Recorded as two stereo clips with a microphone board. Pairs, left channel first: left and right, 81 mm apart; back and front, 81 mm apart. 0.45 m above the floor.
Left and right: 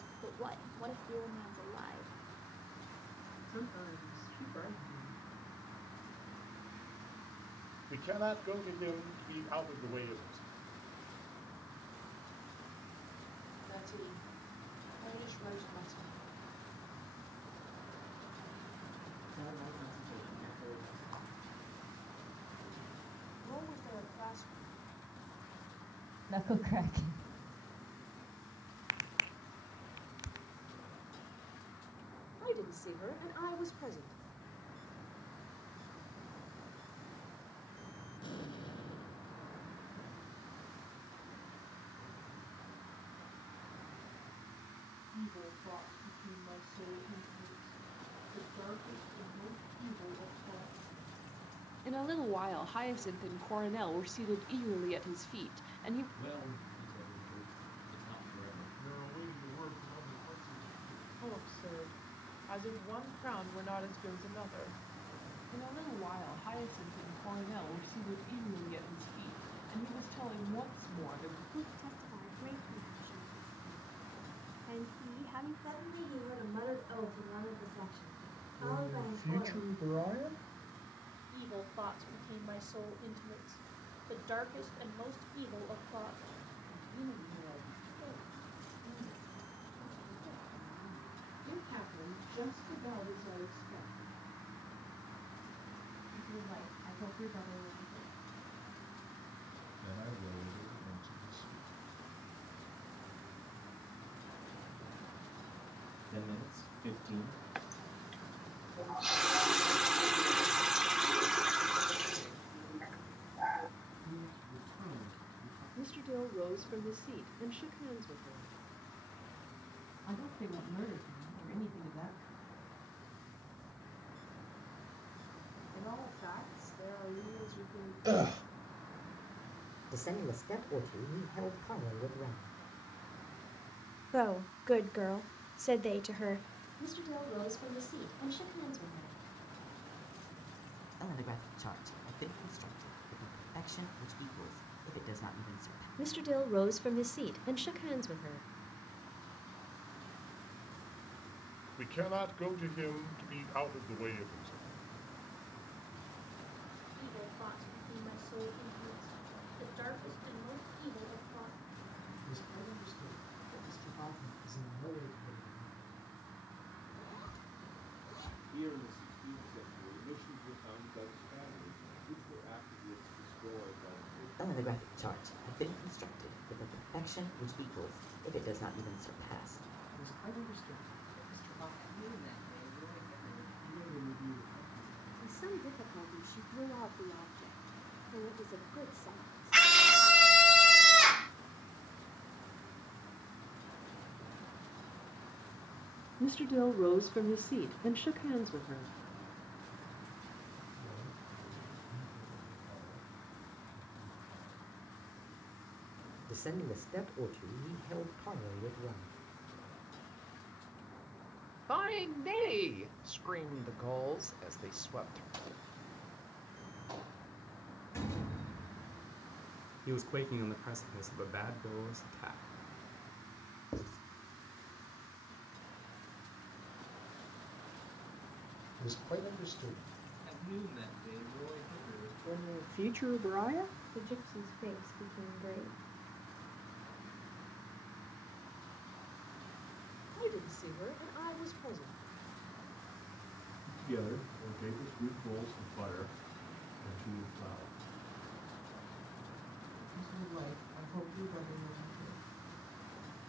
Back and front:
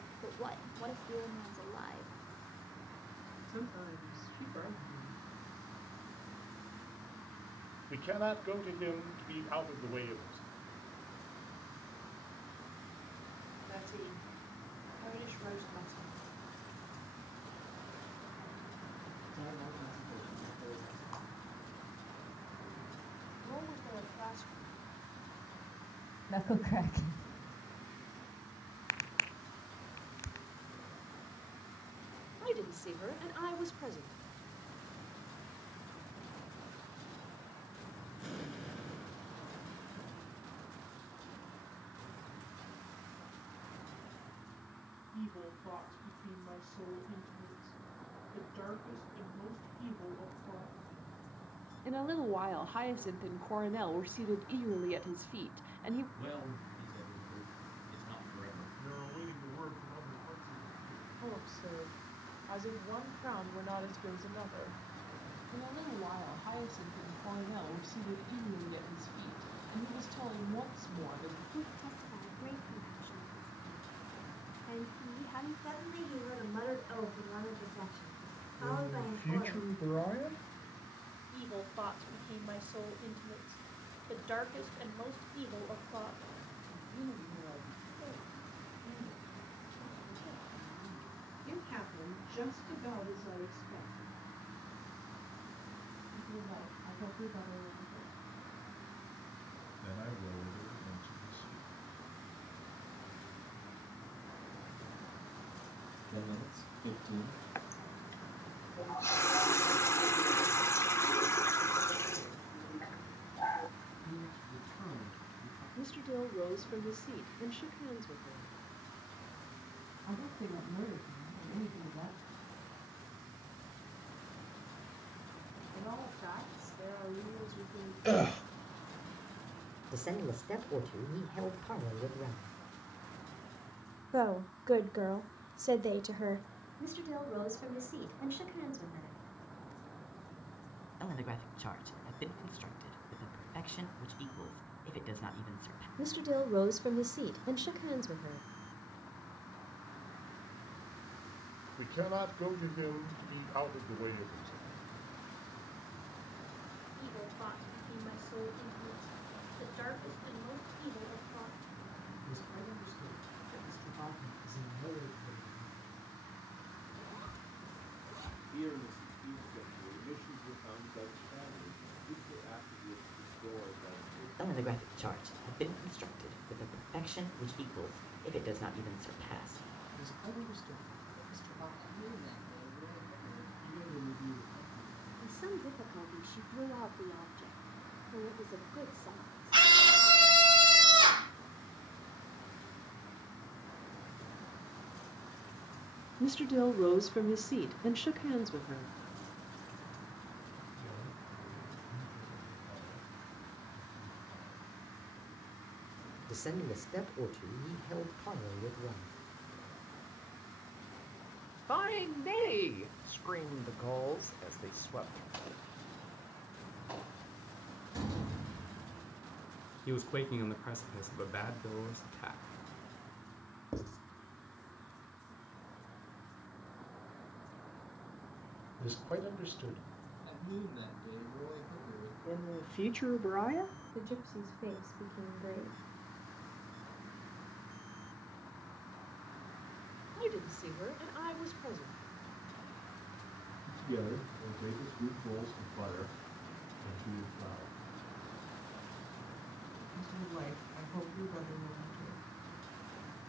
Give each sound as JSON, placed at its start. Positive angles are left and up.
{"t": 0.2, "sound": "a woman speaking", "azimuth_deg": -115, "distance_m": 1.0}
{"t": 3.5, "sound": "a woman speaking", "azimuth_deg": 35, "distance_m": 5.0}
{"t": 7.9, "sound": "a man speaking", "azimuth_deg": -60, "distance_m": 1.8}
{"t": 13.7, "sound": "a woman speaking", "azimuth_deg": 60, "distance_m": 3.0}
{"t": 19.3, "sound": "a man speaking", "azimuth_deg": -45, "distance_m": 4.0}
{"t": 21.1, "sound": "a clap", "azimuth_deg": -95, "distance_m": 5.5}
{"t": 23.4, "sound": "a woman speaking", "azimuth_deg": 105, "distance_m": 1.4}
{"t": 26.3, "sound": "a crack", "azimuth_deg": -125, "distance_m": 1.0}
{"t": 32.4, "sound": "a woman speaking", "azimuth_deg": 85, "distance_m": 1.2}
{"t": 38.2, "sound": "an explosion", "azimuth_deg": 85, "distance_m": 2.0}
{"t": 45.1, "sound": "a woman speaking", "azimuth_deg": -90, "distance_m": 6.5}
{"t": 51.9, "sound": "a woman speaking", "azimuth_deg": 0, "distance_m": 0.8}
{"t": 56.2, "sound": "a man speaking", "azimuth_deg": 75, "distance_m": 5.5}
{"t": 58.8, "sound": "a man speaking", "azimuth_deg": 60, "distance_m": 5.0}
{"t": 61.2, "sound": "a woman speaking", "azimuth_deg": 20, "distance_m": 2.0}
{"t": 65.5, "sound": "a woman speaking", "azimuth_deg": 25, "distance_m": 3.0}
{"t": 71.5, "sound": "a woman speaking", "azimuth_deg": -135, "distance_m": 1.2}
{"t": 75.6, "sound": "a woman speaking", "azimuth_deg": -80, "distance_m": 5.0}
{"t": 78.6, "sound": "a man speaking", "azimuth_deg": -115, "distance_m": 2.5}
{"t": 81.3, "sound": "a woman speaking", "azimuth_deg": -65, "distance_m": 2.0}
{"t": 86.7, "sound": "a woman speaking", "azimuth_deg": -70, "distance_m": 1.9}
{"t": 91.5, "sound": "a woman speaking", "azimuth_deg": -90, "distance_m": 6.5}
{"t": 96.1, "sound": "a woman speaking", "azimuth_deg": 0, "distance_m": 3.0}
{"t": 99.8, "sound": "a man speaking", "azimuth_deg": -110, "distance_m": 2.5}
{"t": 106.1, "sound": "a man speaking", "azimuth_deg": -35, "distance_m": 4.0}
{"t": 107.5, "sound": "a running tap", "azimuth_deg": -165, "distance_m": 0.5}
{"t": 113.9, "sound": "a man speaking", "azimuth_deg": -100, "distance_m": 3.5}
{"t": 115.8, "sound": "a woman speaking", "azimuth_deg": -125, "distance_m": 1.0}
{"t": 120.1, "sound": "a woman speaking", "azimuth_deg": 25, "distance_m": 3.5}
{"t": 125.7, "sound": "a woman speaking", "azimuth_deg": 45, "distance_m": 5.5}
{"t": 128.0, "sound": "a gasp", "azimuth_deg": -95, "distance_m": 2.5}
{"t": 129.9, "sound": "a man speaking", "azimuth_deg": 70, "distance_m": 1.5}
{"t": 134.1, "sound": "a woman speaking", "azimuth_deg": -5, "distance_m": 1.2}
{"t": 136.8, "sound": "a woman speaking", "azimuth_deg": 60, "distance_m": 3.0}
{"t": 141.0, "sound": "a man speaking", "azimuth_deg": 115, "distance_m": 1.2}
{"t": 146.0, "sound": "a woman speaking", "azimuth_deg": 0, "distance_m": 1.1}
{"t": 151.8, "sound": "a man speaking", "azimuth_deg": 10, "distance_m": 1.5}
{"t": 157.0, "sound": "a woman speaking", "azimuth_deg": -65, "distance_m": 7.0}
{"t": 162.3, "sound": "a man speaking", "azimuth_deg": 55, "distance_m": 5.0}
{"t": 166.9, "sound": "a zipper", "azimuth_deg": 45, "distance_m": 6.5}
{"t": 168.5, "sound": "a man speaking", "azimuth_deg": -60, "distance_m": 6.0}
{"t": 174.4, "sound": "a man speaking", "azimuth_deg": 70, "distance_m": 1.5}
{"t": 180.0, "sound": "a man speaking", "azimuth_deg": 20, "distance_m": 3.0}
{"t": 181.8, "sound": "a man speaking", "azimuth_deg": 15, "distance_m": 4.5}
{"t": 183.6, "sound": "a man speaking", "azimuth_deg": -95, "distance_m": 6.5}
{"t": 185.2, "sound": "a woman speaking", "azimuth_deg": 55, "distance_m": 1.0}
{"t": 189.5, "sound": "a scream", "azimuth_deg": -10, "distance_m": 3.5}
{"t": 196.2, "sound": "a woman speaking", "azimuth_deg": 95, "distance_m": 0.8}
{"t": 200.6, "sound": "a man speaking", "azimuth_deg": -85, "distance_m": 7.5}
{"t": 206.3, "sound": "a man speaking", "azimuth_deg": -95, "distance_m": 1.4}
{"t": 211.7, "sound": "a woman speaking", "azimuth_deg": -155, "distance_m": 0.9}
{"t": 215.3, "sound": "an explosion", "azimuth_deg": -70, "distance_m": 3.0}
{"t": 217.9, "sound": "a door slam", "azimuth_deg": 35, "distance_m": 5.0}
{"t": 219.9, "sound": "a man speaking", "azimuth_deg": -125, "distance_m": 1.5}
{"t": 223.7, "sound": "writing", "azimuth_deg": 45, "distance_m": 1.9}
{"t": 228.8, "sound": "a man speaking", "azimuth_deg": 65, "distance_m": 3.0}
{"t": 230.2, "sound": "a man speaking", "azimuth_deg": -15, "distance_m": 3.5}
{"t": 232.2, "sound": "a man speaking", "azimuth_deg": -110, "distance_m": 0.8}
{"t": 233.9, "sound": "a woman speaking", "azimuth_deg": -40, "distance_m": 1.5}
{"t": 240.2, "sound": "a woman speaking", "azimuth_deg": 70, "distance_m": 1.6}
{"t": 243.7, "sound": "a man speaking", "azimuth_deg": 20, "distance_m": 4.5}
{"t": 249.9, "sound": "a woman speaking", "azimuth_deg": -85, "distance_m": 4.0}